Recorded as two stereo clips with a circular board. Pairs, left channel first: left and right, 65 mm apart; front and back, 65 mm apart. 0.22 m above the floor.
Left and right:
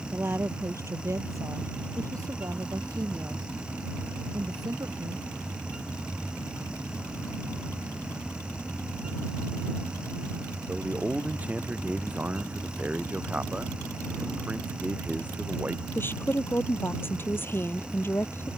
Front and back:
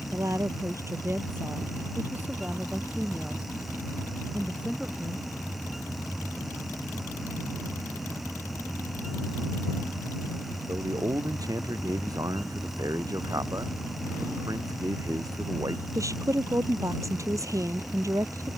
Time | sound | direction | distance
0.1 | a woman speaking | 140° right | ?
10.7 | a man speaking | 155° right | ?
15.9 | a woman speaking | 145° left | ?